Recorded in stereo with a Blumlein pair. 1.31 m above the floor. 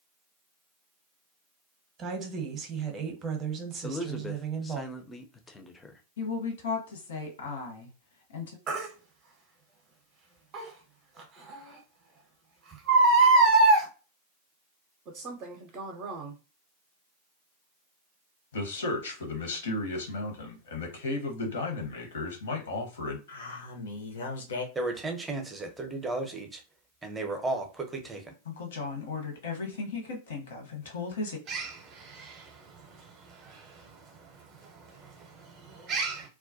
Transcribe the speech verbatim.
Besides these, he had eight brothers and sisters Elizabeth living in Baltimore. Silently attended her. He will be taught to say I, and to... But something had gone wrong. The search for the mysterious mountain and the cave of the diamond makers might offer it. Ah, me, those days. There were ten chances at thirty dollars each, and they were all quickly taken. Uncle John ordered everything he could think of and told his...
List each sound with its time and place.
2.0 s a woman speaking: 25° right, 0.8 m
3.8 s a man speaking: 15° left, 0.5 m
6.2 s a woman speaking: 60° left, 0.9 m
8.7 s a baby crying: 30° right, 0.8 m
15.1 s a woman speaking: 35° right, 0.6 m
18.5 s a man speaking: 65° left, 0.8 m
23.3 s a man speaking: 65° left, 0.7 m
24.8 s a man speaking: 10° right, 0.6 m
28.4 s a woman speaking: 60° left, 0.9 m
31.5 s a bird: 30° right, 0.7 m